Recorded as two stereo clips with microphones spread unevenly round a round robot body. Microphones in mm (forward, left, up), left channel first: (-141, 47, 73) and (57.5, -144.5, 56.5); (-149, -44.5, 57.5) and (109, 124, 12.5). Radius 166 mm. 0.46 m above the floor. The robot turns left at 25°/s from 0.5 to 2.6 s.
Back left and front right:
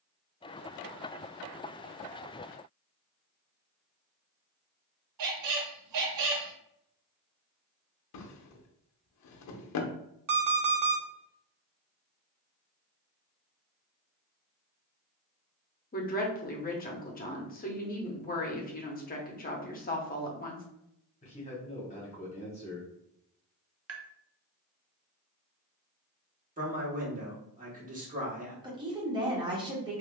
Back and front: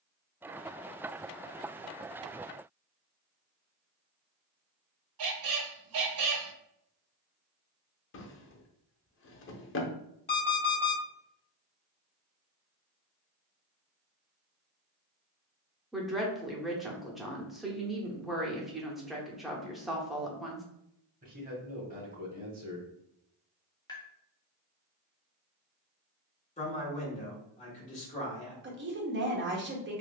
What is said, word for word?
We're dreadfully rich, Uncle John, so you needn't worry if you don't strike a job yourself all at once. From my window, I could descry But even then, I should think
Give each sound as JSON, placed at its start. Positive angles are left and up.
{"t": 5.2, "sound": "a squeak", "azimuth_deg": -15, "distance_m": 0.5}
{"t": 8.1, "sound": "a drawer", "azimuth_deg": 160, "distance_m": 0.6}
{"t": 10.3, "sound": "an alarm clock", "azimuth_deg": -75, "distance_m": 1.2}
{"t": 15.9, "sound": "a woman speaking", "azimuth_deg": 105, "distance_m": 0.8}
{"t": 21.2, "sound": "a man speaking", "azimuth_deg": 75, "distance_m": 1.6}
{"t": 23.9, "sound": "tapping", "azimuth_deg": -65, "distance_m": 0.7}
{"t": 26.6, "sound": "a man speaking", "azimuth_deg": -80, "distance_m": 1.4}
{"t": 28.6, "sound": "a woman speaking", "azimuth_deg": 20, "distance_m": 1.0}